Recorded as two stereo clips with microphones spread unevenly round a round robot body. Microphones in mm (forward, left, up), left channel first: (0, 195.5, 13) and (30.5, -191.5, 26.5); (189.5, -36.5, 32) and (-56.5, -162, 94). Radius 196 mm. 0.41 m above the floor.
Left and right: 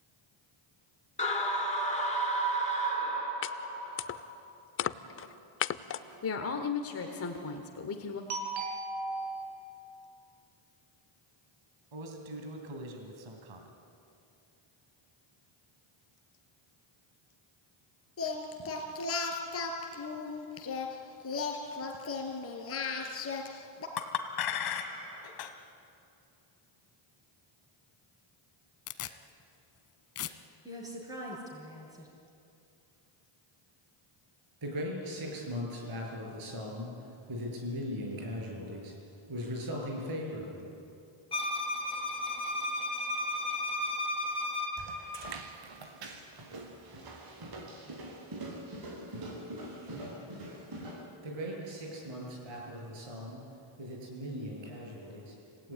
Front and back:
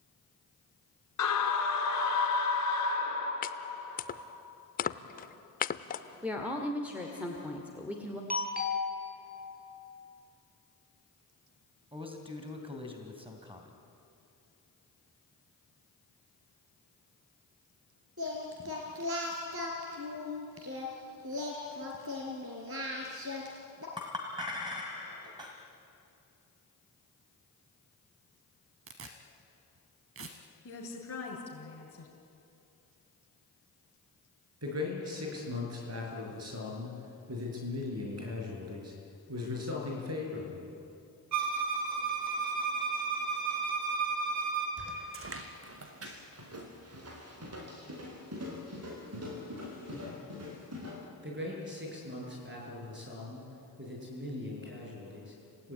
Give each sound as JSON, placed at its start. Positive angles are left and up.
{"t": 1.2, "sound": "a scream", "azimuth_deg": 20, "distance_m": 5.0}
{"t": 3.4, "sound": "chopping", "azimuth_deg": 50, "distance_m": 0.6}
{"t": 6.2, "sound": "a woman speaking", "azimuth_deg": 105, "distance_m": 1.5}
{"t": 8.3, "sound": "a doorbell", "azimuth_deg": -90, "distance_m": 5.5}
{"t": 11.9, "sound": "a man speaking", "azimuth_deg": -80, "distance_m": 2.5}
{"t": 18.2, "sound": "singing", "azimuth_deg": 150, "distance_m": 2.5}
{"t": 24.0, "sound": "a clink", "azimuth_deg": 125, "distance_m": 1.6}
{"t": 28.9, "sound": "tearing paper", "azimuth_deg": 150, "distance_m": 1.0}
{"t": 30.6, "sound": "a woman speaking", "azimuth_deg": -5, "distance_m": 6.5}
{"t": 34.6, "sound": "a man speaking", "azimuth_deg": -125, "distance_m": 6.5}
{"t": 41.3, "sound": "a violin", "azimuth_deg": 170, "distance_m": 2.5}
{"t": 44.8, "sound": "footsteps", "azimuth_deg": -110, "distance_m": 1.4}
{"t": 51.2, "sound": "a man speaking", "azimuth_deg": -105, "distance_m": 9.0}